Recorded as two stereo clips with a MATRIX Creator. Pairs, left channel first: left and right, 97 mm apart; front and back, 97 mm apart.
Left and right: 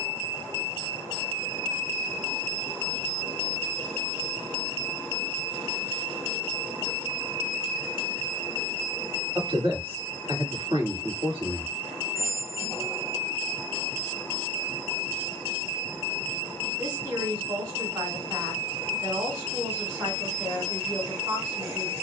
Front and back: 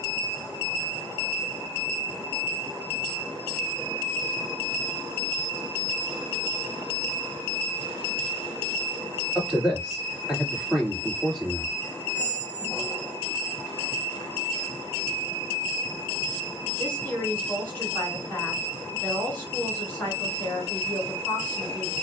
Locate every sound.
9.3 s a man speaking: 80° right, 3 m
12.2 s a squeak: 35° left, 0.8 m
16.8 s a woman speaking: 55° right, 2 m